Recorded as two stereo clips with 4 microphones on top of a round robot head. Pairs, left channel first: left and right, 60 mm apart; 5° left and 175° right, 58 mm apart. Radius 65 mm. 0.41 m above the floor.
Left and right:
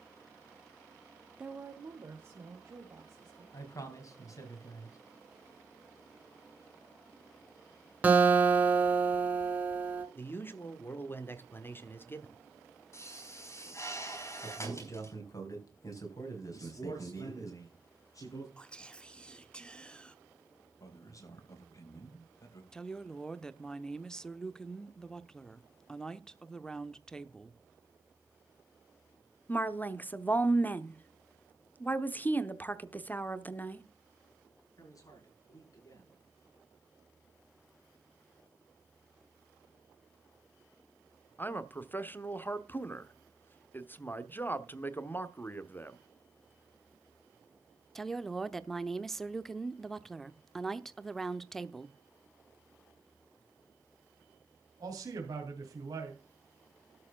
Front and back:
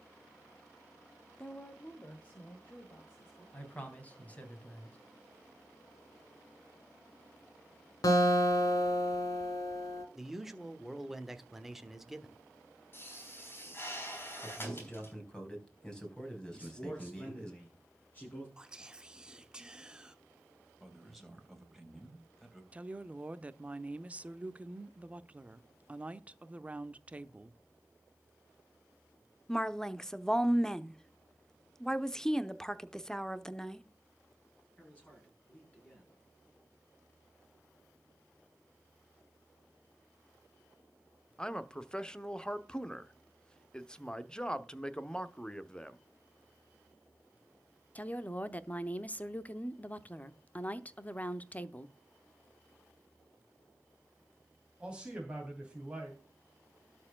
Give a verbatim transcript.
There were a number of small toolboxes. I promise, he said with Brent. The usual whirlwind explanation is given. The passage often quoted in support of this mistaken view is, she goes, whatever you do. Others are of opinion that... Tell your lord that my name is Sir Lucan the Butler, a knight of the Round Table. Marlanx of all men. Why was he in the park at this hour of the night? Herman's heart leaped again. I'm a professional harpooner. It's my job to make a mockery of them. Tell your lord that my name is Sir Lucan the Butler, a knight of the Round Table. I'll see about it if you like.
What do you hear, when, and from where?
1.4 s a woman speaking: 45° right, 0.8 m; by 3.4 s 60° right, 2.5 m
3.5 s a man speaking: 70° left, 3.5 m
8.0 s a guitar: 25° right, 2 m
10.2 s a man speaking: 100° left, 1.3 m
12.9 s a pop: 55° left, 4.5 m
14.4 s a man speaking: 80° left, 4 m
16.5 s a man speaking: 65° left, 5.5 m
18.6 s whispering: 130° left, 0.9 m
20.8 s a man speaking: 95° left, 3 m
22.7 s a woman speaking: 155° left, 0.8 m
29.5 s a woman speaking: 75° left, 0.8 m
34.8 s a man speaking: 70° left, 7 m
41.4 s a man speaking: 70° left, 0.9 m
48.0 s a woman speaking: 10° left, 0.8 m
54.8 s a man speaking: 100° right, 3 m